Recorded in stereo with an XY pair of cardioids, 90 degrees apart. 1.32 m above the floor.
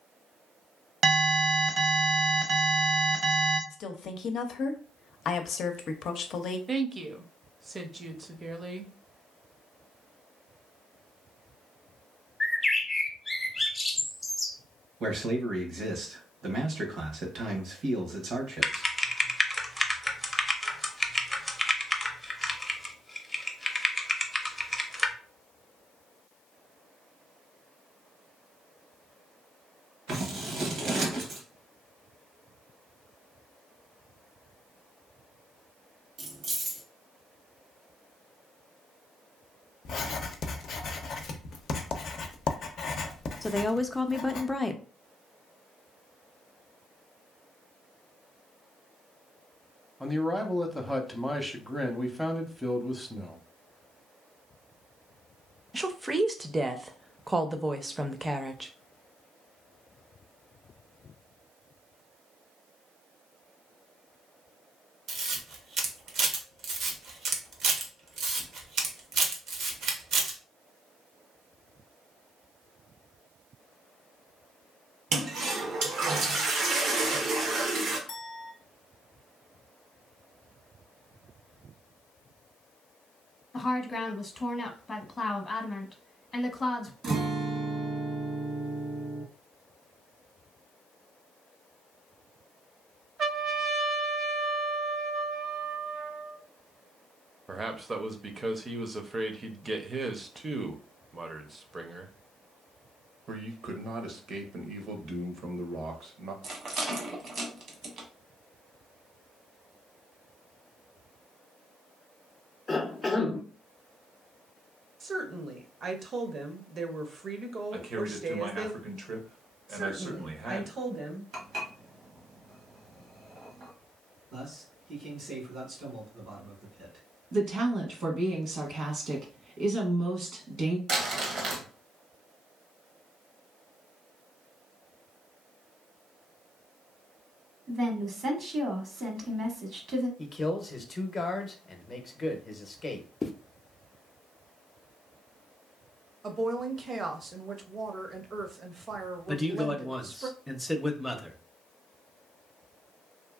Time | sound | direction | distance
1.0 | an alarm | 65° right | 1.0 m
3.7 | a woman speaking | 70° left | 0.6 m
6.7 | a woman speaking | 35° right | 0.7 m
12.4 | a bird | 20° left | 0.8 m
15.0 | a man speaking | 65° right | 1.0 m
18.6 | typing on a keyboard | 10° left | 0.7 m
30.1 | scissors | 65° right | 1.1 m
36.2 | keys jangling | 70° right | 1.1 m
39.9 | writing | 65° left | 0.6 m
43.4 | a woman speaking | 15° left | 0.5 m
50.0 | a man speaking | straight ahead | 0.7 m
55.7 | a woman speaking | 20° right | 0.6 m
65.1 | a camera shutter | 70° right | 0.9 m
75.1 | a toilet flushing | 65° right | 0.8 m
78.1 | a clink | 50° left | 0.8 m
83.5 | a woman speaking | 35° left | 1.0 m
87.0 | a guitar | 70° right | 1.4 m
93.2 | a trumpet | 60° right | 0.8 m
97.5 | a man speaking | 35° right | 0.7 m
103.3 | a man speaking | 65° right | 0.9 m
106.4 | a rattle | 55° right | 1.0 m
112.7 | a cough | 30° left | 0.6 m
115.0 | a woman speaking | 50° right | 0.7 m
117.7 | a man speaking | 70° right | 1.0 m
119.7 | a woman speaking | 65° right | 1.1 m
121.3 | dishes clattering | 65° right | 1.1 m
124.3 | a man speaking | 70° right | 1.4 m
127.3 | a woman speaking | 60° right | 1.2 m
130.9 | crumpling | 60° right | 1.0 m
137.7 | a woman speaking | 60° right | 1.0 m
140.2 | a man speaking | 40° left | 0.7 m
143.2 | a zipper | 35° left | 0.5 m
146.2 | a woman speaking | 45° right | 0.7 m
149.3 | a man speaking | straight ahead | 0.6 m